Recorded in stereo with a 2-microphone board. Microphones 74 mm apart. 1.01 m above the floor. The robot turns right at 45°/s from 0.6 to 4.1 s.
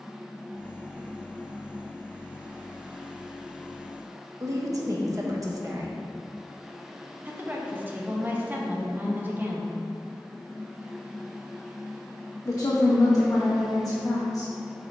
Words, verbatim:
"Leave it to me," said Princess Fairy. At the breakfast table my stepmother and I met again. The children looked at one another in surprise.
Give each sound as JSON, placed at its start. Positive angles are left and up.
{"t": 4.4, "sound": "a woman speaking", "side_deg": -50, "distance_m": 0.8}
{"t": 7.2, "sound": "a woman speaking", "side_deg": -25, "distance_m": 1.0}
{"t": 12.4, "sound": "a woman speaking", "side_deg": 50, "distance_m": 1.0}